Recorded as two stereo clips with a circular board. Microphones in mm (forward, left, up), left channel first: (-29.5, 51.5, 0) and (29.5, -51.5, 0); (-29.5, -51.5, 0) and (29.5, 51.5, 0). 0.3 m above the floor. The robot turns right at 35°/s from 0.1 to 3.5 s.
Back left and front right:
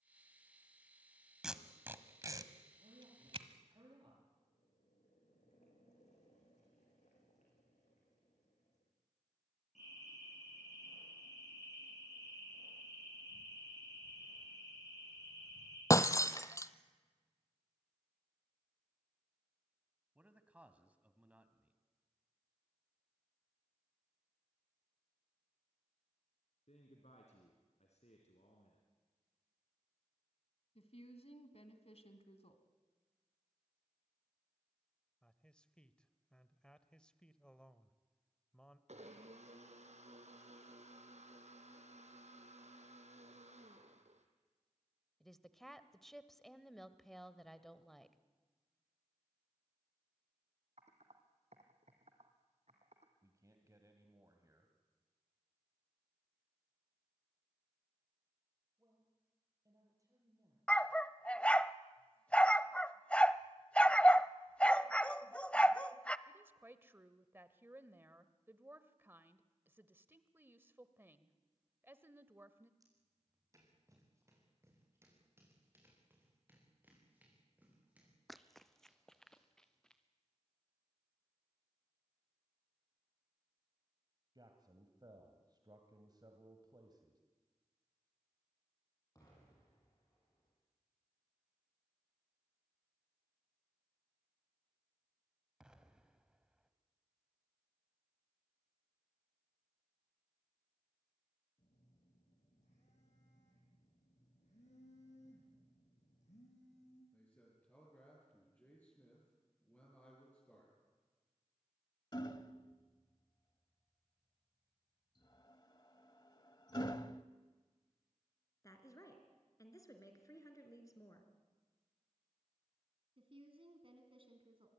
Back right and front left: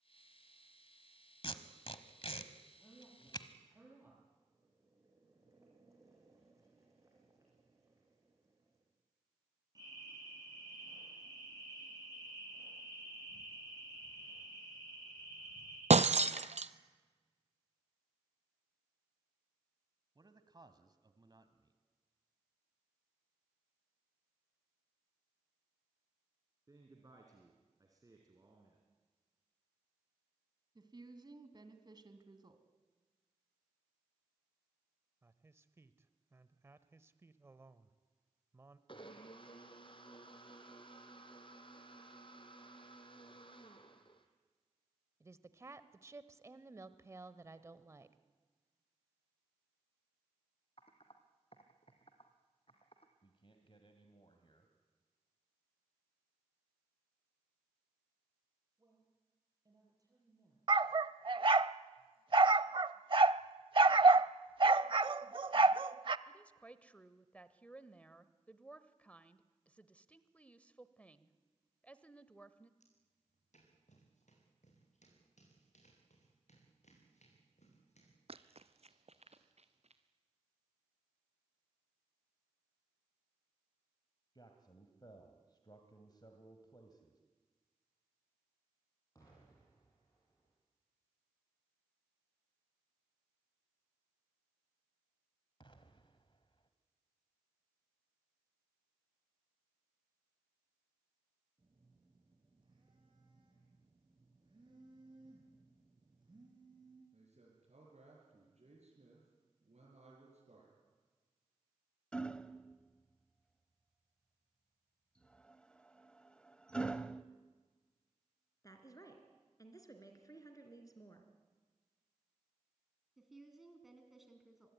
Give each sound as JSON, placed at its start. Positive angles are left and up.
{"t": 1.4, "sound": "tape being pulled", "azimuth_deg": -145, "distance_m": 1.2}
{"t": 2.8, "sound": "a woman speaking", "azimuth_deg": -35, "distance_m": 9.5}
{"t": 4.4, "sound": "boiling", "azimuth_deg": 125, "distance_m": 6.0}
{"t": 9.8, "sound": "an alarm", "azimuth_deg": 115, "distance_m": 9.5}
{"t": 15.9, "sound": "breaking glass", "azimuth_deg": 60, "distance_m": 0.7}
{"t": 20.1, "sound": "a man speaking", "azimuth_deg": 15, "distance_m": 1.7}
{"t": 26.7, "sound": "a man speaking", "azimuth_deg": 120, "distance_m": 3.0}
{"t": 30.8, "sound": "a woman speaking", "azimuth_deg": 105, "distance_m": 2.0}
{"t": 35.2, "sound": "a man speaking", "azimuth_deg": 50, "distance_m": 0.9}
{"t": 38.9, "sound": "a blender", "azimuth_deg": -75, "distance_m": 2.0}
{"t": 45.2, "sound": "a woman speaking", "azimuth_deg": 35, "distance_m": 0.9}
{"t": 50.8, "sound": "typing on a keyboard", "azimuth_deg": -85, "distance_m": 2.5}
{"t": 53.2, "sound": "a man speaking", "azimuth_deg": -110, "distance_m": 1.9}
{"t": 58.8, "sound": "a woman speaking", "azimuth_deg": 0, "distance_m": 8.0}
{"t": 60.7, "sound": "a dog barking", "azimuth_deg": 45, "distance_m": 0.6}
{"t": 66.3, "sound": "a woman speaking", "azimuth_deg": -65, "distance_m": 0.9}
{"t": 72.8, "sound": "footsteps", "azimuth_deg": -120, "distance_m": 7.5}
{"t": 78.3, "sound": "running footsteps", "azimuth_deg": 30, "distance_m": 0.8}
{"t": 84.3, "sound": "a man speaking", "azimuth_deg": -90, "distance_m": 2.0}
{"t": 89.2, "sound": "an explosion", "azimuth_deg": 180, "distance_m": 9.0}
{"t": 95.6, "sound": "an explosion", "azimuth_deg": -140, "distance_m": 1.6}
{"t": 101.6, "sound": "a phone buzzing", "azimuth_deg": 110, "distance_m": 6.0}
{"t": 107.1, "sound": "a man speaking", "azimuth_deg": 45, "distance_m": 6.5}
{"t": 112.1, "sound": "hammering", "azimuth_deg": 160, "distance_m": 0.7}
{"t": 118.6, "sound": "a woman speaking", "azimuth_deg": 180, "distance_m": 3.5}
{"t": 123.2, "sound": "a woman speaking", "azimuth_deg": -30, "distance_m": 2.5}